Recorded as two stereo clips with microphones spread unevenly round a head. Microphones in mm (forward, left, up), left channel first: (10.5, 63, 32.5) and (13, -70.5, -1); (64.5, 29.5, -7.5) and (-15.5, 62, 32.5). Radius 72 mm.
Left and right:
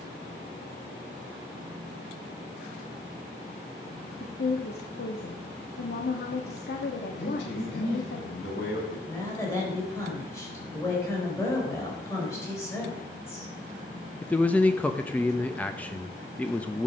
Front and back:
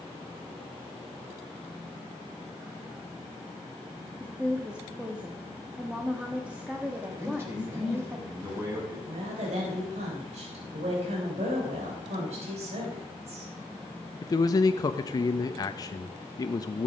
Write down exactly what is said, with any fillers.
Food was poison. And while Muhammad discovered it at once, he said, rather than be punished, the way Colonel Burwell punished his servants. If there was any coquetry in the action, it was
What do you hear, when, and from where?
4.2 s a woman speaking: 75° left, 1.5 m
7.2 s a man speaking: 95° left, 6.5 m
9.1 s a woman speaking: 165° left, 4 m
14.2 s a man speaking: 5° left, 0.7 m